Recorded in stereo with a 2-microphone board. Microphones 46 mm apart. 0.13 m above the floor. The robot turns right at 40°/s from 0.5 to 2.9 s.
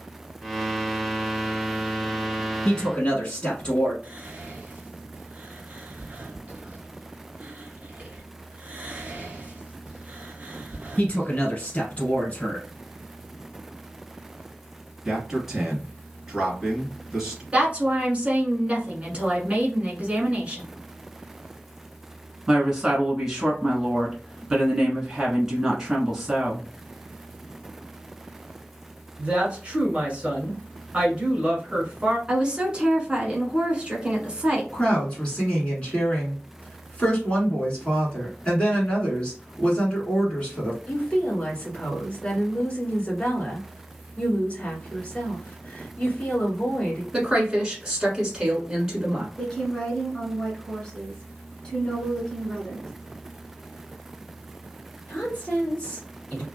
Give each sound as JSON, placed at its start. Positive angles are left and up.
{"t": 2.6, "sound": "a man speaking", "side_deg": 20, "distance_m": 1.1}
{"t": 4.0, "sound": "whispering", "side_deg": -25, "distance_m": 1.8}
{"t": 11.0, "sound": "a man speaking", "side_deg": 35, "distance_m": 1.5}
{"t": 15.1, "sound": "a man speaking", "side_deg": -5, "distance_m": 2.0}
{"t": 17.5, "sound": "a woman speaking", "side_deg": -30, "distance_m": 1.3}
{"t": 22.5, "sound": "a woman speaking", "side_deg": -10, "distance_m": 1.2}
{"t": 29.2, "sound": "a woman speaking", "side_deg": -25, "distance_m": 1.1}
{"t": 32.3, "sound": "a woman speaking", "side_deg": -20, "distance_m": 1.1}
{"t": 34.7, "sound": "a woman speaking", "side_deg": 25, "distance_m": 1.8}
{"t": 40.9, "sound": "a woman speaking", "side_deg": 30, "distance_m": 1.4}
{"t": 47.1, "sound": "a woman speaking", "side_deg": -5, "distance_m": 1.6}
{"t": 49.4, "sound": "a woman speaking", "side_deg": 20, "distance_m": 1.3}
{"t": 55.1, "sound": "a woman speaking", "side_deg": 20, "distance_m": 1.7}